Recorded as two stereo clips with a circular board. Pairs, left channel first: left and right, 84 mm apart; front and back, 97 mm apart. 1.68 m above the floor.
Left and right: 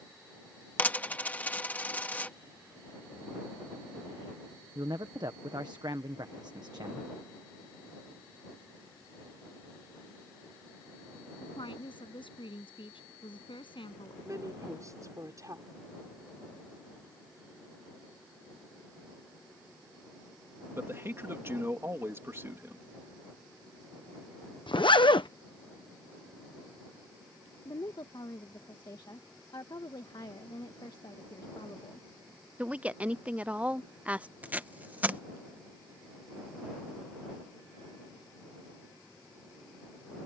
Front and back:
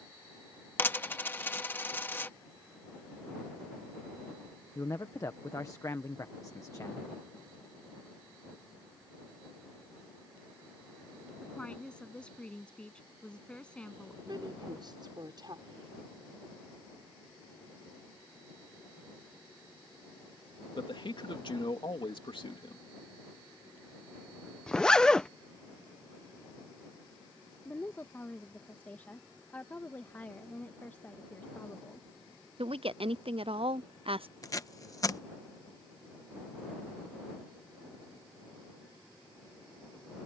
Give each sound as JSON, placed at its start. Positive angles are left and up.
{"t": 0.8, "sound": "a dropped coin", "azimuth_deg": 40}
{"t": 4.8, "sound": "a man speaking", "azimuth_deg": -55}
{"t": 11.4, "sound": "a woman speaking", "azimuth_deg": 80}
{"t": 14.2, "sound": "a woman speaking", "azimuth_deg": -140}
{"t": 20.8, "sound": "a man speaking", "azimuth_deg": -30}
{"t": 24.7, "sound": "a zipper", "azimuth_deg": 80}
{"t": 27.6, "sound": "a woman speaking", "azimuth_deg": 65}
{"t": 32.6, "sound": "a woman speaking", "azimuth_deg": -165}
{"t": 34.4, "sound": "tape being pulled", "azimuth_deg": -30}